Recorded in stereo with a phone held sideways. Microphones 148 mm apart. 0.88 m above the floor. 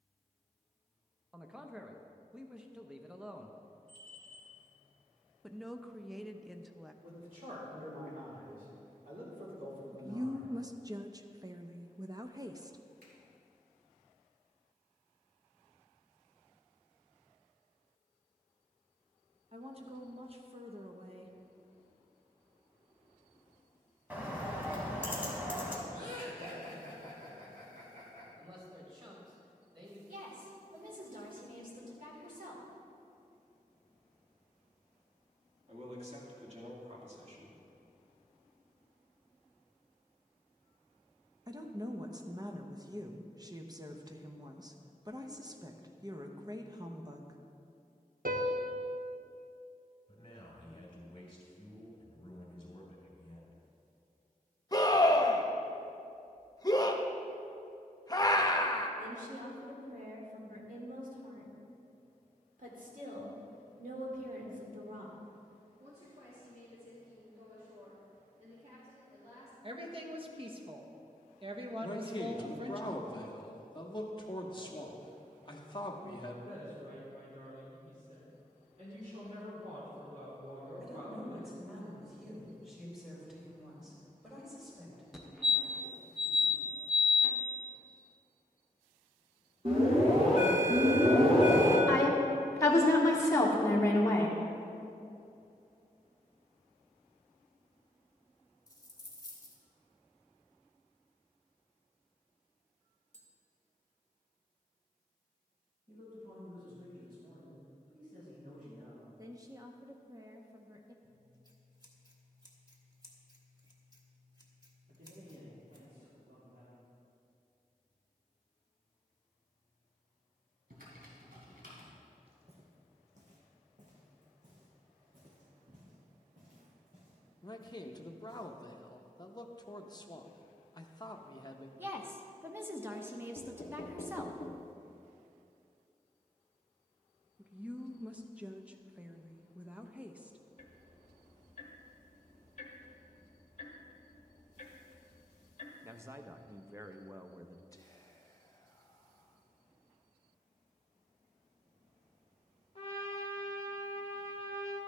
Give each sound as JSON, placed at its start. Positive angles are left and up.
{"t": 1.3, "sound": "a man speaking", "side_deg": -5, "distance_m": 0.7}
{"t": 3.9, "sound": "a bell", "side_deg": 5, "distance_m": 3.0}
{"t": 5.4, "sound": "a woman speaking", "side_deg": 0, "distance_m": 0.5}
{"t": 7.0, "sound": "a man speaking", "side_deg": -70, "distance_m": 3.0}
{"t": 9.9, "sound": "a woman speaking", "side_deg": -25, "distance_m": 0.5}
{"t": 13.0, "sound": "a finger snap", "side_deg": -75, "distance_m": 2.0}
{"t": 19.5, "sound": "a woman speaking", "side_deg": -45, "distance_m": 0.8}
{"t": 24.1, "sound": "a bird", "side_deg": -10, "distance_m": 1.6}
{"t": 25.9, "sound": "laughter", "side_deg": -75, "distance_m": 4.0}
{"t": 28.4, "sound": "a man speaking", "side_deg": -30, "distance_m": 3.5}
{"t": 30.1, "sound": "a woman speaking", "side_deg": -65, "distance_m": 2.5}
{"t": 35.7, "sound": "a man speaking", "side_deg": -45, "distance_m": 1.9}
{"t": 41.5, "sound": "a woman speaking", "side_deg": -25, "distance_m": 0.8}
{"t": 48.2, "sound": "a piano", "side_deg": -75, "distance_m": 0.9}
{"t": 50.1, "sound": "a man speaking", "side_deg": 35, "distance_m": 3.0}
{"t": 54.7, "sound": "a scream", "side_deg": 25, "distance_m": 0.9}
{"t": 59.0, "sound": "a woman speaking", "side_deg": -65, "distance_m": 2.0}
{"t": 65.8, "sound": "a woman speaking", "side_deg": -40, "distance_m": 1.9}
{"t": 69.6, "sound": "a woman speaking", "side_deg": -35, "distance_m": 1.0}
{"t": 71.8, "sound": "a man speaking", "side_deg": 30, "distance_m": 1.2}
{"t": 76.5, "sound": "a woman speaking", "side_deg": -55, "distance_m": 2.0}
{"t": 80.8, "sound": "a woman speaking", "side_deg": 0, "distance_m": 3.5}
{"t": 85.1, "sound": "a fire alarm", "side_deg": 0, "distance_m": 1.2}
{"t": 89.7, "sound": "an alarm", "side_deg": -45, "distance_m": 3.5}
{"t": 91.9, "sound": "a woman speaking", "side_deg": 20, "distance_m": 1.8}
{"t": 98.7, "sound": "a dropped coin", "side_deg": 25, "distance_m": 1.9}
{"t": 103.1, "sound": "tapping", "side_deg": -50, "distance_m": 1.2}
{"t": 105.9, "sound": "a man speaking", "side_deg": -75, "distance_m": 3.5}
{"t": 109.2, "sound": "a woman speaking", "side_deg": -25, "distance_m": 0.7}
{"t": 111.0, "sound": "scissors", "side_deg": -30, "distance_m": 1.3}
{"t": 114.9, "sound": "a man speaking", "side_deg": -70, "distance_m": 2.0}
{"t": 120.7, "sound": "typing on a keyboard", "side_deg": -80, "distance_m": 2.5}
{"t": 122.3, "sound": "footsteps", "side_deg": -40, "distance_m": 1.7}
{"t": 127.4, "sound": "a man speaking", "side_deg": 30, "distance_m": 0.6}
{"t": 131.8, "sound": "a woman speaking", "side_deg": -15, "distance_m": 0.8}
{"t": 133.3, "sound": "knocking", "side_deg": 40, "distance_m": 0.7}
{"t": 137.4, "sound": "a woman speaking", "side_deg": -10, "distance_m": 0.6}
{"t": 140.6, "sound": "ticking", "side_deg": 55, "distance_m": 1.2}
{"t": 145.8, "sound": "a man speaking", "side_deg": -20, "distance_m": 0.6}
{"t": 147.7, "sound": "whispering", "side_deg": 25, "distance_m": 0.5}
{"t": 152.8, "sound": "a trumpet", "side_deg": 40, "distance_m": 1.0}